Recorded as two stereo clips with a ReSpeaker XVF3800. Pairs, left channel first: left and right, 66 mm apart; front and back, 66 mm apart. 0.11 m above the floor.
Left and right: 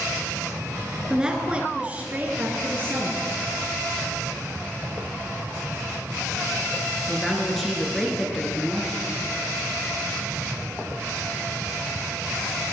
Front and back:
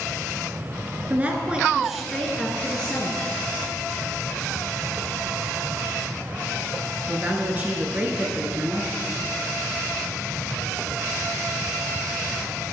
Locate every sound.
1.1 s a woman speaking: 160° right, 1.3 m; by 3.2 s 60° right, 1.6 m
7.1 s a woman speaking: 175° left, 1.6 m